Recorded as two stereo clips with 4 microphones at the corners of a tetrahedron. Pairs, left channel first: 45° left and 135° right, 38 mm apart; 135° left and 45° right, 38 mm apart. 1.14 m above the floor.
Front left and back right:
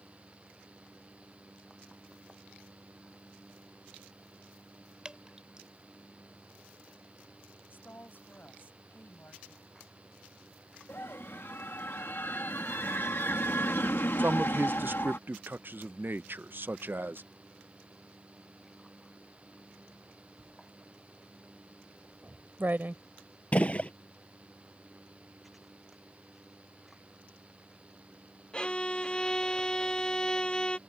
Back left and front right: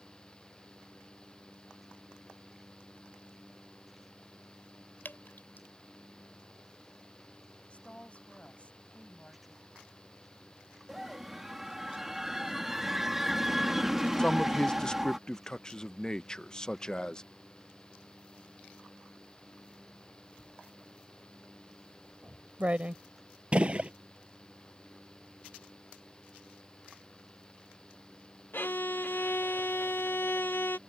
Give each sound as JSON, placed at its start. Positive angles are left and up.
{"t": 5.0, "sound": "dripping", "azimuth_deg": 160}
{"t": 7.7, "sound": "a woman speaking", "azimuth_deg": 80}
{"t": 10.9, "sound": "a scream", "azimuth_deg": 35}
{"t": 14.2, "sound": "a man speaking", "azimuth_deg": -155}
{"t": 20.4, "sound": "writing", "azimuth_deg": -100}
{"t": 23.5, "sound": "a gunshot", "azimuth_deg": 0}
{"t": 28.5, "sound": "a violin", "azimuth_deg": 115}